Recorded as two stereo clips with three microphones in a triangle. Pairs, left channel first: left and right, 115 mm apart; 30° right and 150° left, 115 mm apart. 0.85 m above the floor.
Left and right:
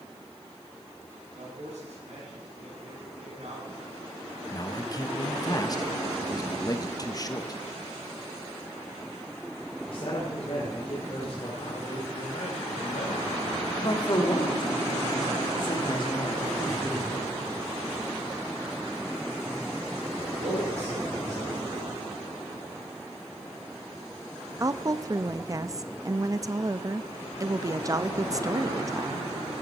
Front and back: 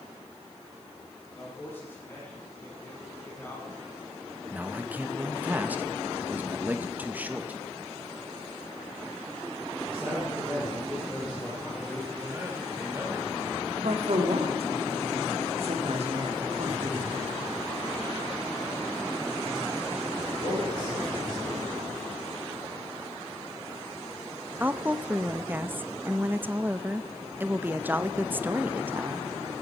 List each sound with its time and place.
1.3 s a man speaking: 100° right, 6.5 m
4.5 s a man speaking: 90° left, 1.0 m
9.9 s a man speaking: 50° left, 3.5 m
12.2 s a man speaking: 85° left, 1.9 m
13.8 s a woman speaking: 130° left, 2 m
20.4 s a man speaking: 80° right, 9 m
24.6 s a woman speaking: 140° right, 0.6 m